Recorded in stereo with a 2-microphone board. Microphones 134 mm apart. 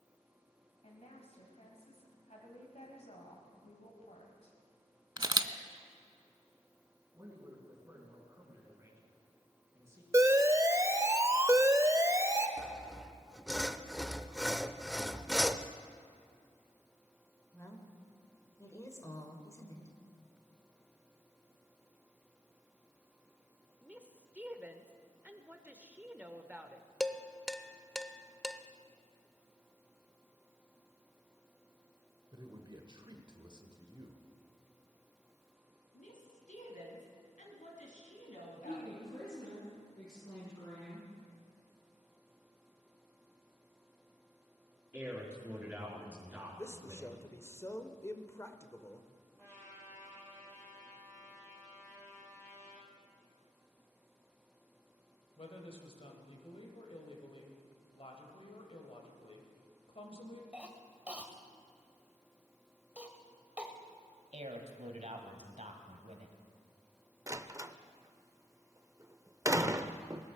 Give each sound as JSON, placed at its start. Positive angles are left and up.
{"t": 0.8, "sound": "a woman speaking", "side_deg": 55, "distance_m": 2.5}
{"t": 5.2, "sound": "a camera shutter", "side_deg": -35, "distance_m": 0.6}
{"t": 7.1, "sound": "a man speaking", "side_deg": -20, "distance_m": 3.5}
{"t": 10.1, "sound": "an alarm", "side_deg": -20, "distance_m": 0.6}
{"t": 12.6, "sound": "sawing", "side_deg": -5, "distance_m": 0.5}
{"t": 17.5, "sound": "a woman speaking", "side_deg": 25, "distance_m": 1.7}
{"t": 23.8, "sound": "a woman speaking", "side_deg": -10, "distance_m": 0.9}
{"t": 27.0, "sound": "dishes clattering", "side_deg": 0, "distance_m": 0.6}
{"t": 32.3, "sound": "a man speaking", "side_deg": -35, "distance_m": 1.2}
{"t": 35.9, "sound": "a woman speaking", "side_deg": 70, "distance_m": 2.5}
{"t": 38.6, "sound": "a woman speaking", "side_deg": 30, "distance_m": 4.0}
{"t": 44.9, "sound": "a man speaking", "side_deg": -10, "distance_m": 4.5}
{"t": 46.6, "sound": "a man speaking", "side_deg": 20, "distance_m": 0.9}
{"t": 49.4, "sound": "a trumpet", "side_deg": 20, "distance_m": 5.0}
{"t": 55.4, "sound": "a woman speaking", "side_deg": 45, "distance_m": 2.0}
{"t": 60.5, "sound": "a cough", "side_deg": -10, "distance_m": 1.6}
{"t": 64.3, "sound": "a man speaking", "side_deg": -60, "distance_m": 1.7}
{"t": 67.3, "sound": "a door slam", "side_deg": -25, "distance_m": 0.5}